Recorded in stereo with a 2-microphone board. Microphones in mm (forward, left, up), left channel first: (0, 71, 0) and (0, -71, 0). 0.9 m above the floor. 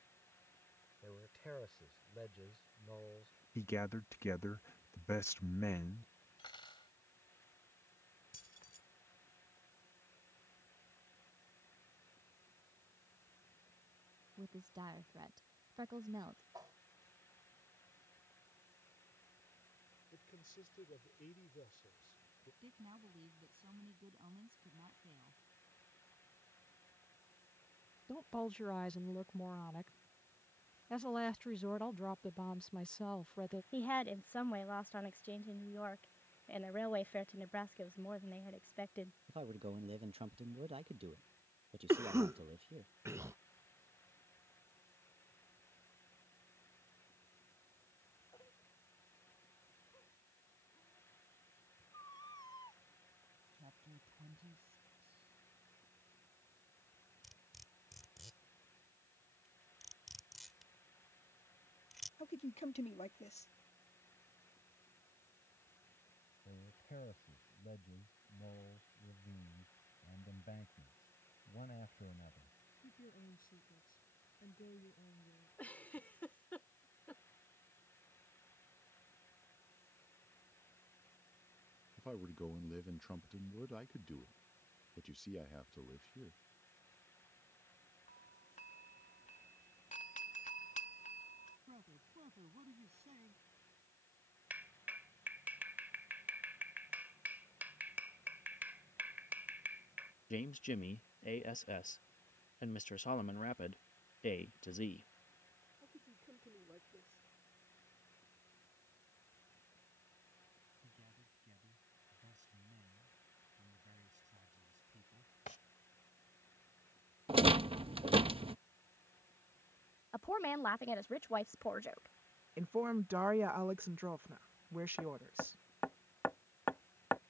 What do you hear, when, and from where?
1.0 s a man speaking: 5° left (ahead or behind)
3.5 s a man speaking: 20° left (ahead or behind)
6.4 s cutlery clinking: 35° left (ahead or behind)
8.3 s keys jangling: 80° left
14.4 s a woman speaking: 30° right (ahead or behind)
16.5 s a whoosh: 25° right (ahead or behind)
20.1 s a man speaking: 75° left (ahead or behind)
22.6 s a woman speaking: 40° right (ahead or behind)
28.1 s a woman speaking: 5° left (ahead or behind)
33.7 s a woman speaking: 10° left (ahead or behind)
39.3 s a man speaking: 40° right (ahead or behind)
41.9 s a cough: 20° right (ahead or behind)
48.3 s a baby crying: 30° left (ahead or behind)
53.5 s a woman speaking: 45° right (ahead or behind)
57.2 s cutlery clinking: centre (ahead or behind)
62.2 s a man speaking: 50° left (ahead or behind)
66.5 s a man speaking: 85° left
72.8 s a woman speaking: 85° left
75.6 s a giggle: 10° left (ahead or behind)
82.0 s a man speaking: centre (ahead or behind)
88.1 s a doorbell: 60° left (ahead or behind)
91.7 s a man speaking: 50° right (ahead or behind)
94.5 s a clap: 10° right (ahead or behind)
100.3 s a man speaking: 65° left (ahead or behind)
105.8 s a man speaking: 20° right (ahead or behind)
110.8 s a man speaking: 60° right (ahead or behind)
115.5 s a drawer: 60° left (ahead or behind)
117.3 s a rattle: 40° right (ahead or behind)
120.1 s a woman speaking: 20° left (ahead or behind)
122.6 s a woman speaking: 15° right (ahead or behind)
125.0 s hammering: 15° left (ahead or behind)